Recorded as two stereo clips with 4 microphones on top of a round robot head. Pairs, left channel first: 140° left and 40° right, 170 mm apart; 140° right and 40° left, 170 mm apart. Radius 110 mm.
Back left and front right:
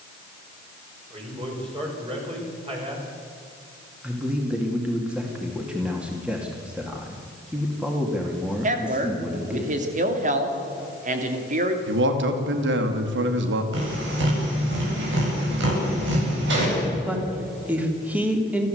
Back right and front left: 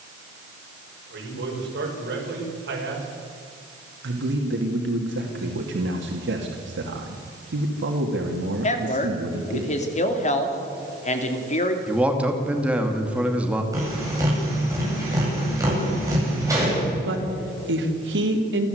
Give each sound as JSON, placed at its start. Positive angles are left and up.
{"t": 1.1, "sound": "a man speaking", "azimuth_deg": 20, "distance_m": 6.5}
{"t": 4.0, "sound": "a man speaking", "azimuth_deg": 45, "distance_m": 2.5}
{"t": 8.6, "sound": "a man speaking", "azimuth_deg": -90, "distance_m": 2.5}
{"t": 11.9, "sound": "a man speaking", "azimuth_deg": -40, "distance_m": 2.5}
{"t": 13.7, "sound": "tapping", "azimuth_deg": -30, "distance_m": 9.0}
{"t": 17.1, "sound": "a woman speaking", "azimuth_deg": 40, "distance_m": 3.0}